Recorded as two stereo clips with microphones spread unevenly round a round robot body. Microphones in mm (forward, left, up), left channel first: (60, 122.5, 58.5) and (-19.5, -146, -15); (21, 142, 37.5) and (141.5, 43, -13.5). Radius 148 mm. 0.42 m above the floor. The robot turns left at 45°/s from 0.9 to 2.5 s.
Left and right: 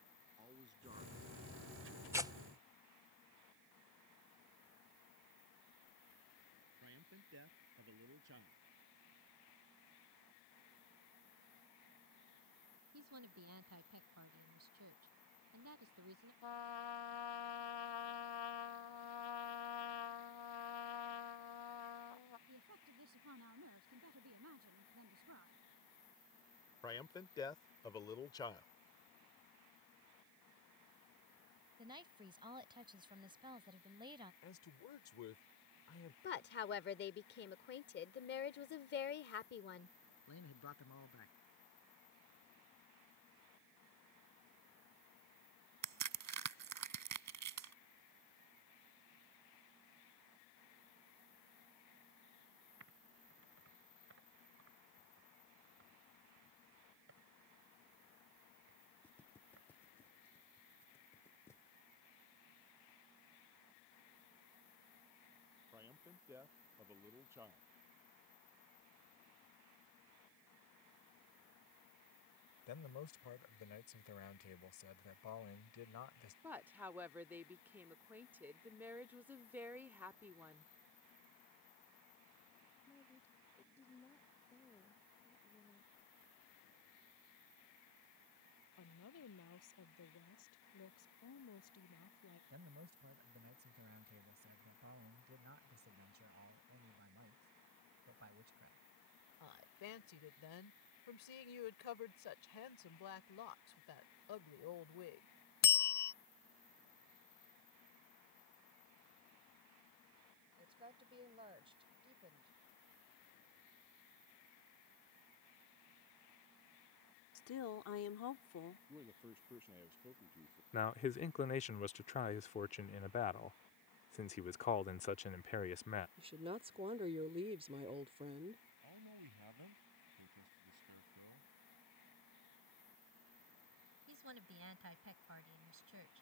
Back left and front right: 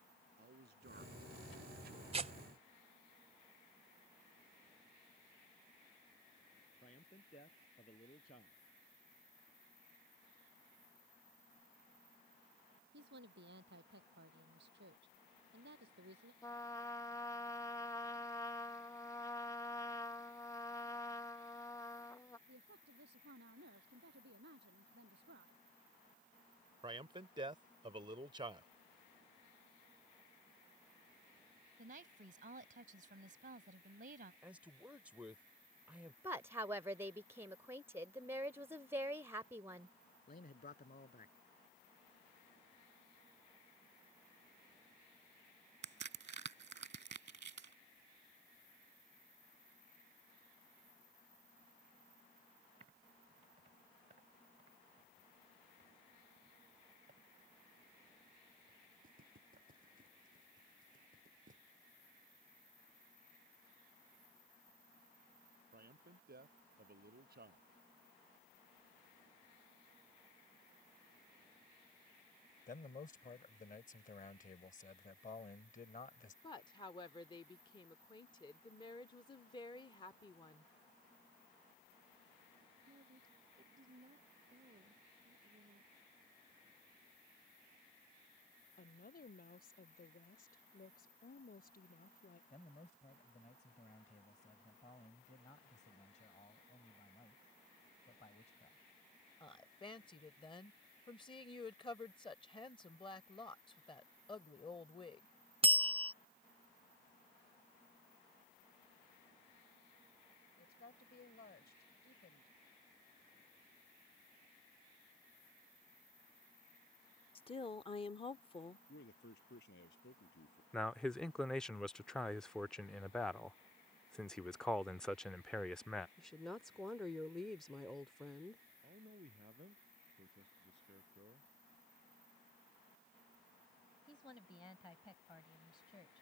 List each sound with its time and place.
0.4 s a man speaking: 35° right; by 2.0 s 85° right
2.1 s tearing paper: 40° right; by 2.3 s 50° right
6.8 s a man speaking: 155° right
12.9 s a woman speaking: 70° right
16.4 s a trumpet: 70° left
22.5 s a woman speaking: 65° right
26.8 s a man speaking: 10° right
31.8 s a woman speaking: 40° right
34.4 s a man speaking: 30° left
36.2 s a woman speaking: 15° left
40.3 s a man speaking: 115° left
45.8 s a crack: 90° right
52.8 s typing on a keyboard: 80° right
59.0 s footsteps: 10° right; by 61.6 s 5° right
65.7 s a man speaking: 25° right
72.7 s a man speaking: 100° left
76.4 s a woman speaking: 145° right
82.9 s a woman speaking: 10° right
88.8 s a woman speaking: 115° left
92.5 s a man speaking: 150° right
99.4 s a woman speaking: 75° left
105.6 s a bell: 15° left
110.6 s a woman speaking: 170° right
117.3 s a woman speaking: 80° left
118.9 s a man speaking: 170° left
120.7 s a man speaking: 5° left
126.2 s a woman speaking: 105° right
128.8 s a man speaking: 100° right
134.1 s a woman speaking: 140° right